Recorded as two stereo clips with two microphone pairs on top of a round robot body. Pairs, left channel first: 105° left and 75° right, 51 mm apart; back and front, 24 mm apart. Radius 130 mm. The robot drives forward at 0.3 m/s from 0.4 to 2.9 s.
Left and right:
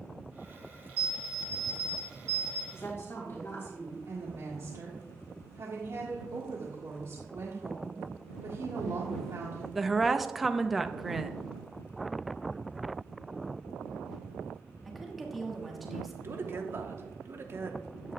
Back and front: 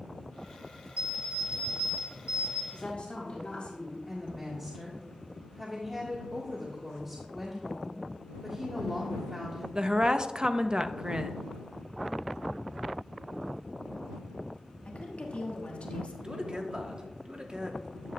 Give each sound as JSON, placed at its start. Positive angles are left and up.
{"t": 1.0, "sound": "an alarm clock", "azimuth_deg": -25, "distance_m": 1.3}
{"t": 2.7, "sound": "a woman speaking", "azimuth_deg": 135, "distance_m": 2.5}
{"t": 4.1, "sound": "a woman speaking", "azimuth_deg": -75, "distance_m": 1.6}
{"t": 9.8, "sound": "a woman speaking", "azimuth_deg": 15, "distance_m": 0.6}
{"t": 14.8, "sound": "a woman speaking", "azimuth_deg": -165, "distance_m": 1.5}
{"t": 16.2, "sound": "a man speaking", "azimuth_deg": -45, "distance_m": 1.3}